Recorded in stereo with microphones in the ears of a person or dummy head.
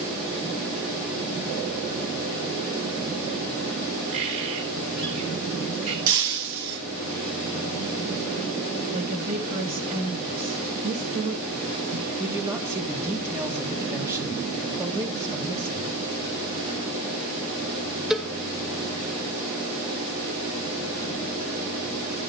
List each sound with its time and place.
4.1 s a bird: 50° right (ahead or behind), 2.5 m
6.1 s breaking glass: 55° right (ahead or behind), 2.5 m
8.9 s a woman speaking: 45° right (ahead or behind), 2 m
10.8 s a woman speaking: 50° right (ahead or behind), 0.9 m
12.2 s a man speaking: 15° right (ahead or behind), 2 m
18.1 s a cowbell: 5° left (ahead or behind), 1.2 m